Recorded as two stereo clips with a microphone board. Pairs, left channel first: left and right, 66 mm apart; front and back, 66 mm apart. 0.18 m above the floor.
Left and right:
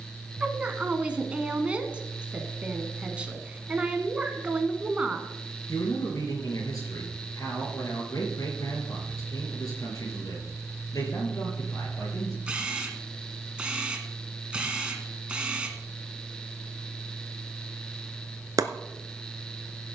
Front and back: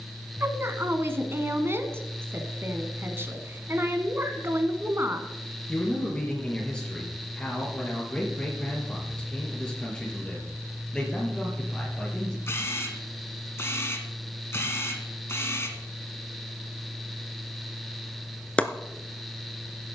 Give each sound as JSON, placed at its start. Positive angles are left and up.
{"t": 0.4, "sound": "a woman speaking", "azimuth_deg": -155, "distance_m": 1.4}
{"t": 5.7, "sound": "a man speaking", "azimuth_deg": 75, "distance_m": 4.0}
{"t": 12.5, "sound": "a camera shutter", "azimuth_deg": -25, "distance_m": 1.6}
{"t": 18.6, "sound": "chopping", "azimuth_deg": -70, "distance_m": 1.0}